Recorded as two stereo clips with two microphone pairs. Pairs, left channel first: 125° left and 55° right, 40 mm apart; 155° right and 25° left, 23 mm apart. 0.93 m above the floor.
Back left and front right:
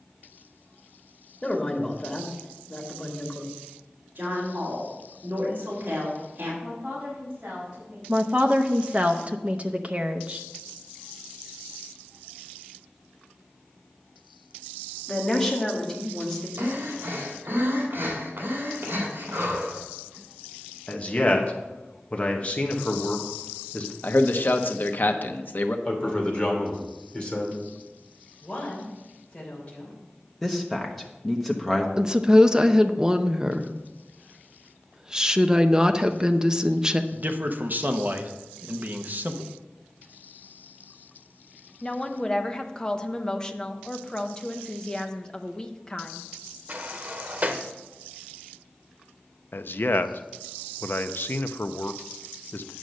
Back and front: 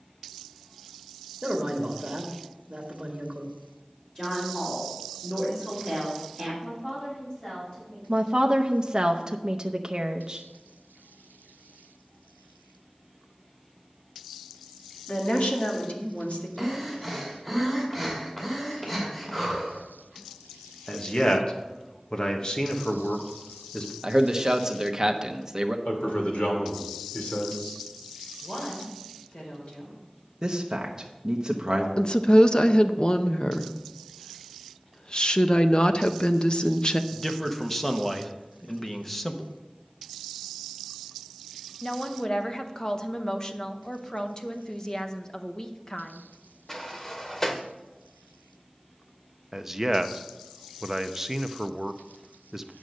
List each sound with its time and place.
1.4 s a man speaking: 65° left, 1.5 m
4.2 s a woman speaking: 95° right, 3 m
6.6 s a woman speaking: 120° right, 5.5 m
8.1 s a woman speaking: 15° right, 0.6 m
15.1 s a woman speaking: 160° right, 1.8 m
16.6 s breathing: 85° right, 2.5 m
20.9 s a man speaking: 170° left, 1.1 m
24.0 s a man speaking: 90° left, 0.9 m
25.9 s a man speaking: 170° right, 2.5 m
28.4 s a woman speaking: 175° right, 3 m
30.4 s a man speaking: 50° left, 0.9 m
32.0 s a woman speaking: 125° right, 0.6 m
37.1 s a man speaking: 85° right, 0.9 m
41.8 s a woman speaking: 175° left, 0.8 m
46.7 s a sliding door: 95° right, 0.8 m
49.5 s a man speaking: 100° left, 0.6 m